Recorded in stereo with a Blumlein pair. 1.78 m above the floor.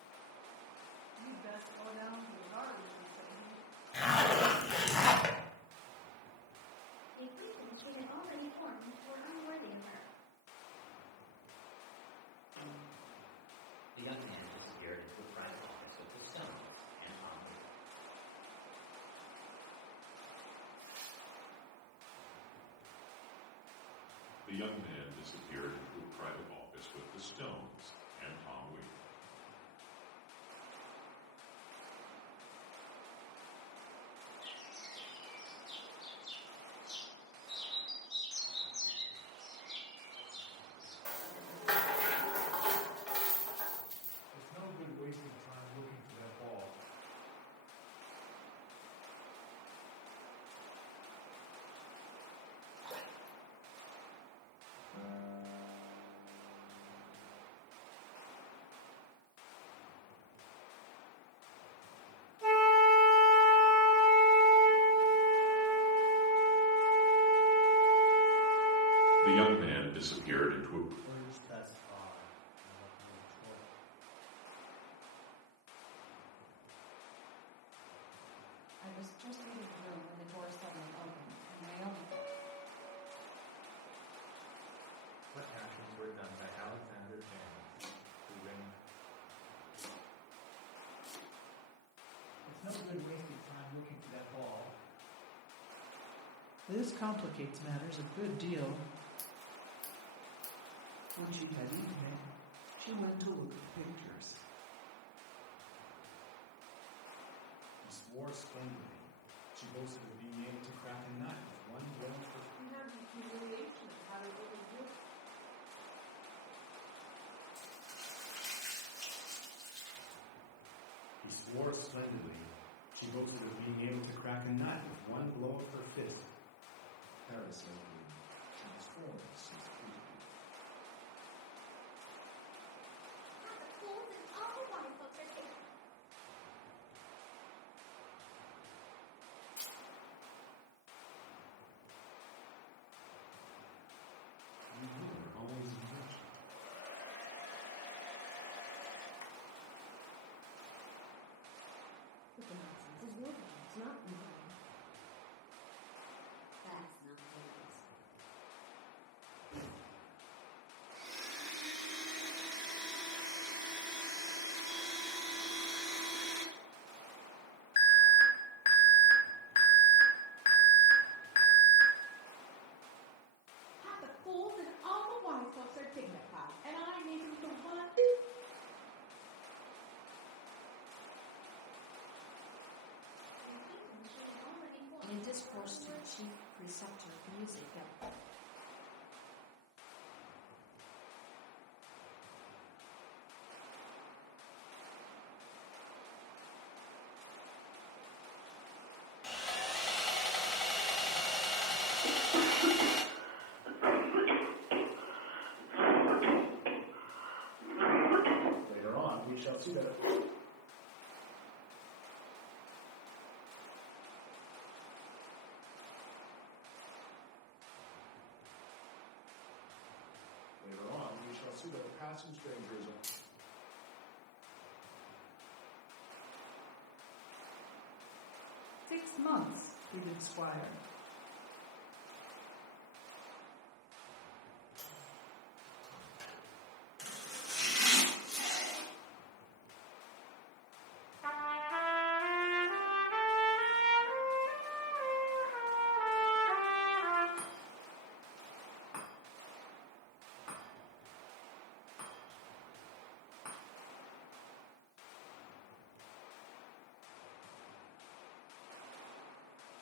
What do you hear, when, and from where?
1.2 s a woman speaking: 50° right, 0.9 m
3.9 s a zipper: 20° left, 0.7 m
7.2 s a woman speaking: 65° left, 1.2 m
12.6 s a snare drum: 55° left, 0.9 m
13.9 s a man speaking: 65° left, 1.1 m
20.8 s tearing paper: 50° right, 0.8 m
24.4 s a man speaking: 20° left, 1.9 m
34.4 s a bird: 25° left, 1.0 m
41.0 s a rattle: 10° left, 1.0 m
44.3 s a man speaking: 5° left, 2.0 m
52.9 s dripping: 5° right, 1.3 m
54.9 s a guitar: 30° left, 1.4 m
62.4 s a flute: 15° left, 1.9 m
69.2 s a man speaking: 5° right, 1.3 m
71.0 s a man speaking: 30° left, 2 m
78.8 s a woman speaking: 25° right, 1.2 m
82.1 s a piano: 45° left, 0.8 m
85.3 s a man speaking: 10° right, 0.9 m
87.8 s chopping: 10° left, 0.7 m
92.5 s a man speaking: 25° left, 2 m
96.7 s a woman speaking: 5° left, 0.8 m
99.2 s scissors: 35° left, 1.1 m
101.2 s a woman speaking: 60° right, 0.7 m
107.8 s a man speaking: straight ahead, 1.7 m
112.6 s a woman speaking: 30° left, 1.2 m
117.5 s crumpling: 20° left, 2 m
121.2 s a man speaking: 60° left, 0.8 m
127.3 s a man speaking: 25° left, 1.6 m
133.4 s a woman speaking: 5° left, 1.6 m
139.6 s a camera shutter: 45° left, 1.3 m
144.7 s a man speaking: 40° left, 1.1 m
146.3 s a hair dryer: 50° left, 0.6 m
149.2 s tapping: 65° left, 0.6 m
152.4 s a woman speaking: 5° left, 0.7 m
156.6 s a woman speaking: 40° left, 1.1 m
159.5 s knocking: 30° left, 1.9 m
160.9 s a blender: 10° left, 1.4 m
167.8 s an alarm: 65° left, 0.6 m
173.8 s a woman speaking: straight ahead, 0.8 m
178.0 s a cowbell: 65° right, 0.8 m
183.4 s a woman speaking: 35° left, 2 m
185.0 s a woman speaking: 45° left, 0.7 m
188.0 s a whoosh: 5° left, 2 m
199.2 s sawing: 15° left, 0.6 m
202.0 s a cough: 55° right, 0.9 m
208.7 s a man speaking: 50° right, 0.8 m
210.0 s a whoosh: 60° left, 1.0 m
220.6 s a man speaking: 15° left, 1.8 m
223.0 s a camera shutter: 25° left, 1.2 m
228.9 s a woman speaking: 55° left, 0.7 m
234.8 s a microwave: 5° left, 1.7 m
237.0 s chopping: 15° left, 2.0 m
241.2 s a trumpet: 5° left, 0.8 m
247.4 s a chime: 30° left, 1.9 m